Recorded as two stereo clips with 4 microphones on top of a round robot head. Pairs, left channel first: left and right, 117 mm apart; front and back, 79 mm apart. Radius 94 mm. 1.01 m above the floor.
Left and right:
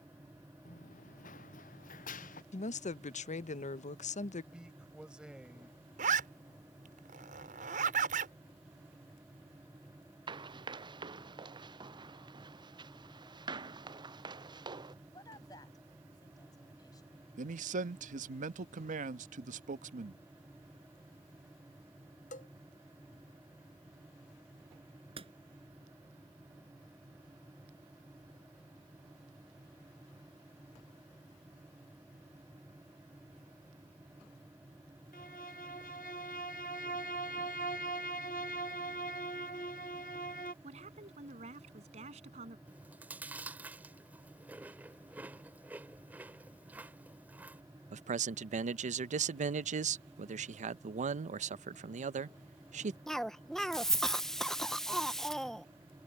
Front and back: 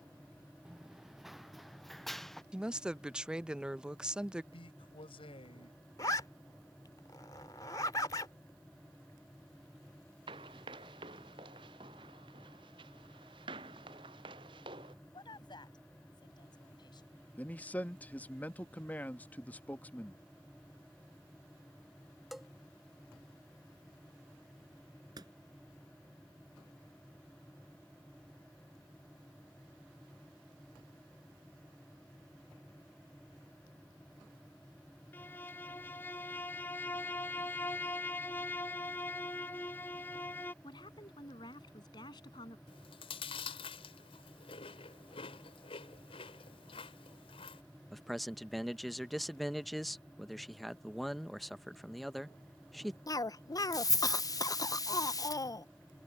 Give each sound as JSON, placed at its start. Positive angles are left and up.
{"t": 0.7, "sound": "running footsteps", "azimuth_deg": 95}
{"t": 2.5, "sound": "a woman speaking", "azimuth_deg": 100}
{"t": 4.5, "sound": "a man speaking", "azimuth_deg": -5}
{"t": 6.0, "sound": "a zipper", "azimuth_deg": -65}
{"t": 10.3, "sound": "running footsteps", "azimuth_deg": -140}
{"t": 15.1, "sound": "a woman speaking", "azimuth_deg": 25}
{"t": 17.4, "sound": "a man speaking", "azimuth_deg": -75}
{"t": 22.3, "sound": "a bell", "azimuth_deg": 90}
{"t": 25.2, "sound": "a door slam", "azimuth_deg": -130}
{"t": 35.1, "sound": "a violin", "azimuth_deg": 55}
{"t": 40.6, "sound": "a woman speaking", "azimuth_deg": -50}
{"t": 42.7, "sound": "chewing", "azimuth_deg": -10}
{"t": 47.9, "sound": "a man speaking", "azimuth_deg": -90}
{"t": 53.1, "sound": "a cough", "azimuth_deg": 5}